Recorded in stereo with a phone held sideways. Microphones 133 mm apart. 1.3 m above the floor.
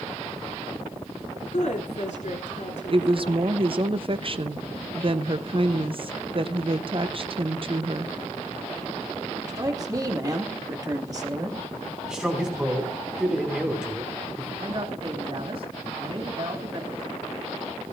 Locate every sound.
1.5 s a woman speaking: 70° left (ahead or behind), 3 m
2.9 s a woman speaking: 40° right (ahead or behind), 0.8 m
9.5 s a woman speaking: 30° right (ahead or behind), 2 m
12.1 s a man speaking: 5° right (ahead or behind), 5.5 m
14.6 s a woman speaking: 45° right (ahead or behind), 2 m